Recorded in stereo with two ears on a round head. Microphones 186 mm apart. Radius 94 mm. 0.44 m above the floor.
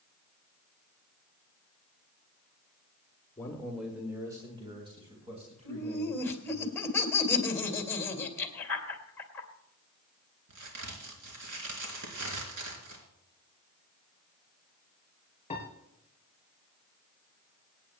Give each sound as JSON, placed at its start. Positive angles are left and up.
{"t": 3.4, "sound": "a man speaking", "side_deg": 15, "distance_m": 1.3}
{"t": 5.7, "sound": "laughter", "side_deg": 10, "distance_m": 3.0}
{"t": 10.5, "sound": "a crack", "side_deg": -75, "distance_m": 3.5}
{"t": 15.5, "sound": "a piano", "side_deg": 30, "distance_m": 4.0}